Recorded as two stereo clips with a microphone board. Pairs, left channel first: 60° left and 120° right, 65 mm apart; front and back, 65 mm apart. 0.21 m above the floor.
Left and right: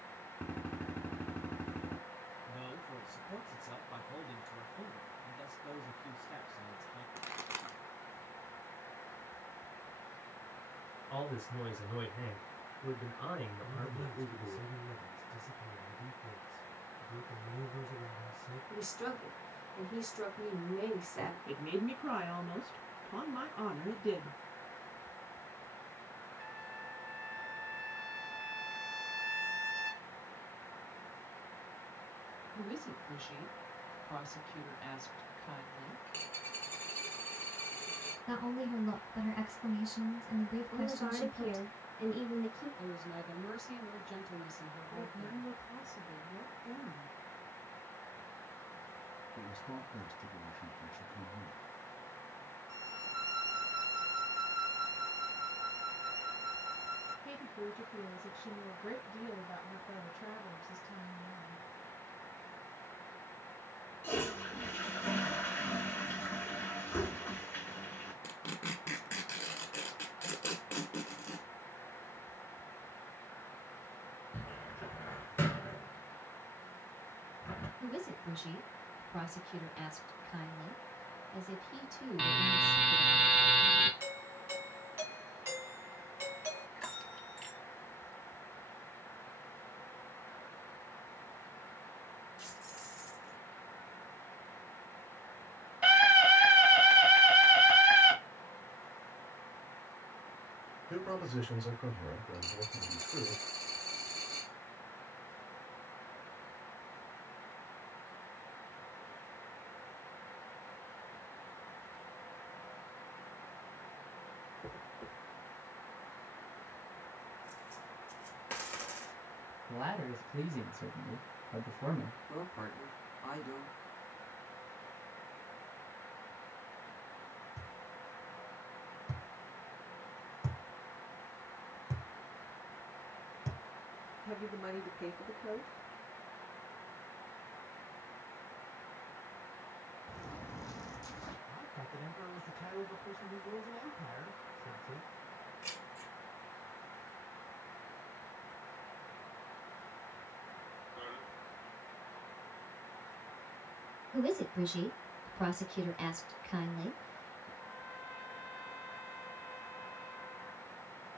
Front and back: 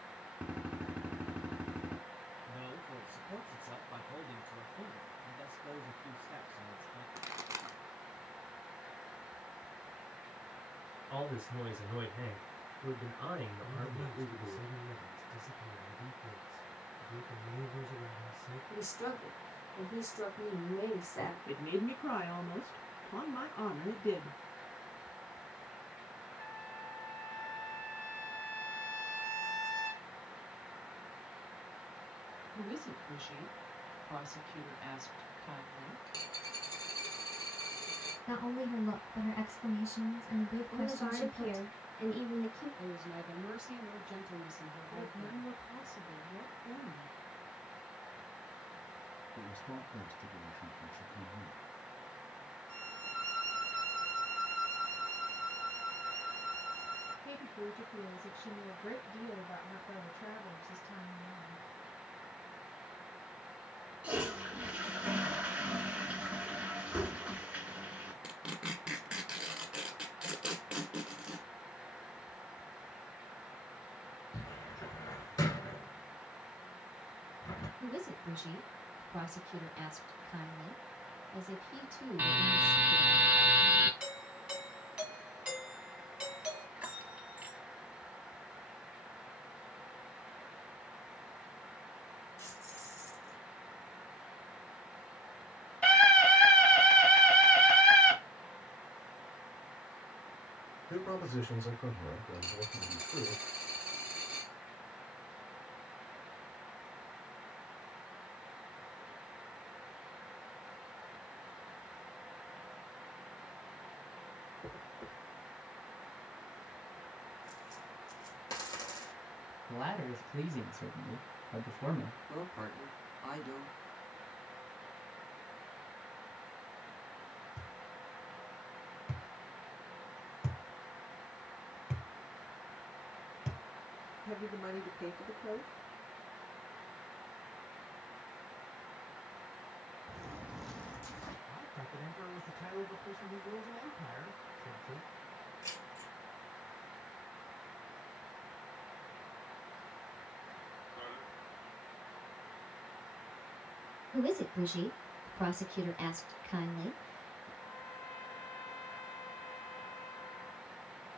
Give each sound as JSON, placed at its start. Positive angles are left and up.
{"t": 0.4, "sound": "a gunshot", "azimuth_deg": 120, "distance_m": 1.0}
{"t": 2.5, "sound": "a man speaking", "azimuth_deg": 170, "distance_m": 1.6}
{"t": 7.2, "sound": "a pop", "azimuth_deg": -160, "distance_m": 0.6}
{"t": 11.1, "sound": "a man speaking", "azimuth_deg": 120, "distance_m": 1.4}
{"t": 13.6, "sound": "a man speaking", "azimuth_deg": -100, "distance_m": 2.5}
{"t": 18.7, "sound": "a woman speaking", "azimuth_deg": -20, "distance_m": 2.0}
{"t": 21.5, "sound": "a woman speaking", "azimuth_deg": -45, "distance_m": 1.9}
{"t": 26.4, "sound": "a trumpet", "azimuth_deg": -25, "distance_m": 2.5}
{"t": 32.5, "sound": "a woman speaking", "azimuth_deg": 120, "distance_m": 1.1}
{"t": 36.1, "sound": "a dropped coin", "azimuth_deg": 0, "distance_m": 1.3}
{"t": 38.3, "sound": "a woman speaking", "azimuth_deg": -40, "distance_m": 3.0}
{"t": 40.7, "sound": "a woman speaking", "azimuth_deg": -75, "distance_m": 2.5}
{"t": 42.8, "sound": "a woman speaking", "azimuth_deg": 130, "distance_m": 1.1}
{"t": 44.9, "sound": "a woman speaking", "azimuth_deg": 30, "distance_m": 1.8}
{"t": 49.4, "sound": "a man speaking", "azimuth_deg": 10, "distance_m": 1.0}
{"t": 52.7, "sound": "a violin", "azimuth_deg": -75, "distance_m": 1.7}
{"t": 57.2, "sound": "a woman speaking", "azimuth_deg": 0, "distance_m": 1.4}
{"t": 64.0, "sound": "a toilet flushing", "azimuth_deg": 110, "distance_m": 1.0}
{"t": 68.2, "sound": "tearing paper", "azimuth_deg": 105, "distance_m": 1.2}
{"t": 74.3, "sound": "a cupboard door", "azimuth_deg": 10, "distance_m": 1.0}
{"t": 77.8, "sound": "a woman speaking", "azimuth_deg": 155, "distance_m": 1.0}
{"t": 82.2, "sound": "a buzzer", "azimuth_deg": 150, "distance_m": 1.4}
{"t": 84.0, "sound": "a doorbell", "azimuth_deg": -115, "distance_m": 1.9}
{"t": 86.8, "sound": "a bell", "azimuth_deg": 130, "distance_m": 0.8}
{"t": 92.4, "sound": "keys jangling", "azimuth_deg": -45, "distance_m": 2.5}
{"t": 95.8, "sound": "a scream", "azimuth_deg": -60, "distance_m": 1.6}
{"t": 100.9, "sound": "a man speaking", "azimuth_deg": -40, "distance_m": 2.5}
{"t": 102.3, "sound": "a dropped coin", "azimuth_deg": -105, "distance_m": 1.8}
{"t": 114.6, "sound": "a dropped coin", "azimuth_deg": 0, "distance_m": 1.5}
{"t": 119.7, "sound": "a man speaking", "azimuth_deg": -85, "distance_m": 1.7}
{"t": 122.3, "sound": "a woman speaking", "azimuth_deg": 75, "distance_m": 1.3}
{"t": 127.6, "sound": "a thud", "azimuth_deg": -95, "distance_m": 2.0}
{"t": 134.2, "sound": "a woman speaking", "azimuth_deg": -50, "distance_m": 2.5}
{"t": 140.1, "sound": "footsteps", "azimuth_deg": 150, "distance_m": 0.8}
{"t": 141.5, "sound": "a man speaking", "azimuth_deg": -105, "distance_m": 2.5}
{"t": 145.6, "sound": "keys jangling", "azimuth_deg": 25, "distance_m": 1.9}
{"t": 151.0, "sound": "a man speaking", "azimuth_deg": -45, "distance_m": 2.5}
{"t": 154.1, "sound": "a woman speaking", "azimuth_deg": -175, "distance_m": 1.2}
{"t": 157.6, "sound": "a trumpet", "azimuth_deg": -30, "distance_m": 1.3}